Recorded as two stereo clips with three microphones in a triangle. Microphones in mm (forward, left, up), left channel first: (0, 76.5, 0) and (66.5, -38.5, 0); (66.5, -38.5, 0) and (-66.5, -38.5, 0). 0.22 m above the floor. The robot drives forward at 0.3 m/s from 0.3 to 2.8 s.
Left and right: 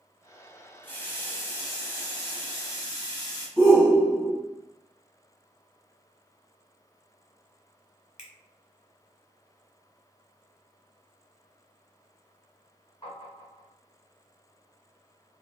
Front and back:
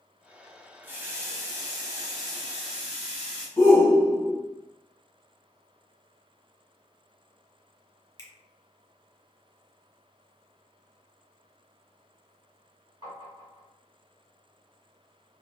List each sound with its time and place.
0.8 s a running tap: 150° left, 0.8 m; by 3.5 s 170° left, 1.1 m
3.6 s a shout: 25° right, 1.0 m
8.2 s a finger snap: 15° left, 0.8 m
13.0 s tapping: 140° left, 1.9 m